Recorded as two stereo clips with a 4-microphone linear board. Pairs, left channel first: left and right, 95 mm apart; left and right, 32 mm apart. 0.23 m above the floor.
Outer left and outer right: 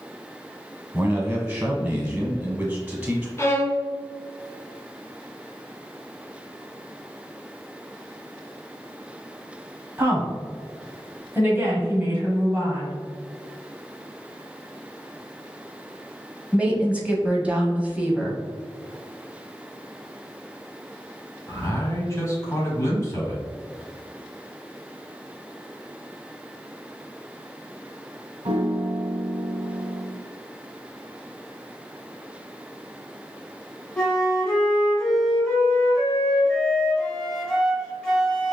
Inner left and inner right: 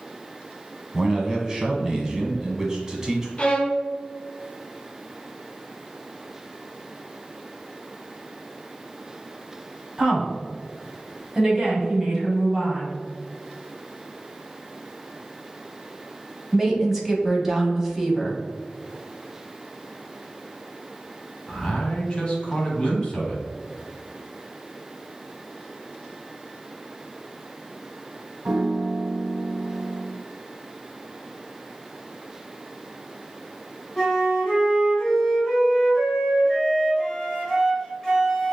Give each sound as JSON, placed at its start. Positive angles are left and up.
{"t": 0.9, "sound": "a man speaking", "side_deg": -15, "distance_m": 1.4}
{"t": 3.4, "sound": "a violin", "side_deg": 30, "distance_m": 0.9}
{"t": 10.0, "sound": "a woman speaking", "side_deg": -20, "distance_m": 1.6}
{"t": 16.5, "sound": "a woman speaking", "side_deg": -15, "distance_m": 1.0}
{"t": 21.5, "sound": "a man speaking", "side_deg": 30, "distance_m": 1.7}
{"t": 28.4, "sound": "a piano", "side_deg": -55, "distance_m": 0.7}
{"t": 34.0, "sound": "a flute", "side_deg": 5, "distance_m": 1.4}